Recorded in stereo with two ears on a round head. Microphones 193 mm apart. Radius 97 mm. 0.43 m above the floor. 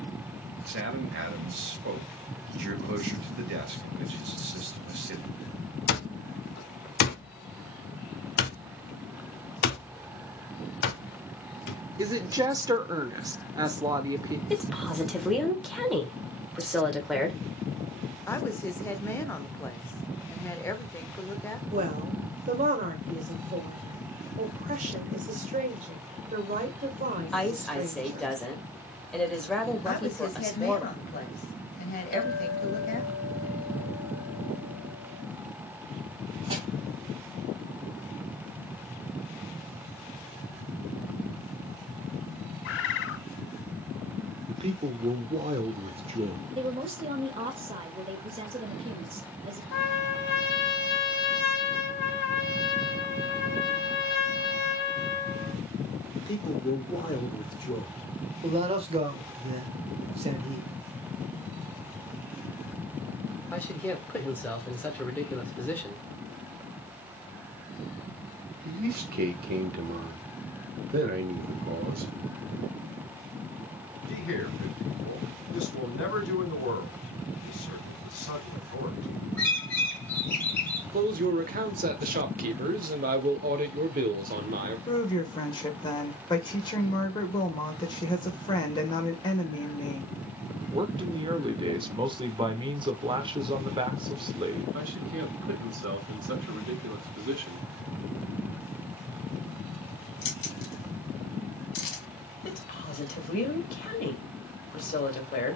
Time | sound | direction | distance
0.6 | a man speaking | 55° right (ahead or behind) | 1.7 m
5.9 | an alarm clock | 45° left (ahead or behind) | 0.7 m
12.0 | a woman speaking | 15° right (ahead or behind) | 0.8 m
14.5 | a woman speaking | centre (ahead or behind) | 1.5 m
18.3 | a woman speaking | 10° left (ahead or behind) | 1.0 m
21.7 | a woman speaking | 40° right (ahead or behind) | 1.5 m
27.3 | a woman speaking | centre (ahead or behind) | 1.6 m
29.9 | a woman speaking | 40° left (ahead or behind) | 2.0 m
32.1 | a clink | 45° right (ahead or behind) | 0.7 m
36.5 | a snare drum | 25° right (ahead or behind) | 3 m
42.6 | a bird | 60° left (ahead or behind) | 0.5 m
44.5 | a man speaking | 30° right (ahead or behind) | 0.9 m
46.5 | a woman speaking | 25° right (ahead or behind) | 1.5 m
49.7 | a trumpet | 60° left (ahead or behind) | 3 m
56.1 | a man speaking | 20° left (ahead or behind) | 1.3 m
58.4 | a man speaking | 30° right (ahead or behind) | 1.2 m
63.5 | a man speaking | 10° left (ahead or behind) | 1.2 m
68.7 | a man speaking | 45° right (ahead or behind) | 1.3 m
74.1 | a man speaking | 60° left (ahead or behind) | 3 m
79.4 | a bird | 10° left (ahead or behind) | 2.0 m
80.9 | a man speaking | 40° right (ahead or behind) | 1.1 m
84.9 | a woman speaking | 20° left (ahead or behind) | 1.2 m
90.7 | a man speaking | 25° right (ahead or behind) | 0.8 m
94.7 | a man speaking | 60° right (ahead or behind) | 1.8 m
100.2 | keys jangling | 65° left (ahead or behind) | 2.5 m
102.5 | a woman speaking | 40° left (ahead or behind) | 1.9 m